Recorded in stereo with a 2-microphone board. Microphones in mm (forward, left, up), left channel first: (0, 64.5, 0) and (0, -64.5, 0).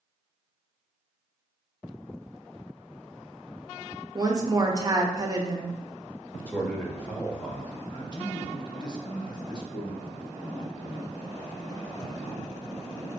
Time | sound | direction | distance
4.2 | a woman speaking | 30° right (ahead or behind) | 0.6 m
6.5 | a man speaking | 10° left (ahead or behind) | 0.9 m
7.9 | a man speaking | 35° left (ahead or behind) | 0.9 m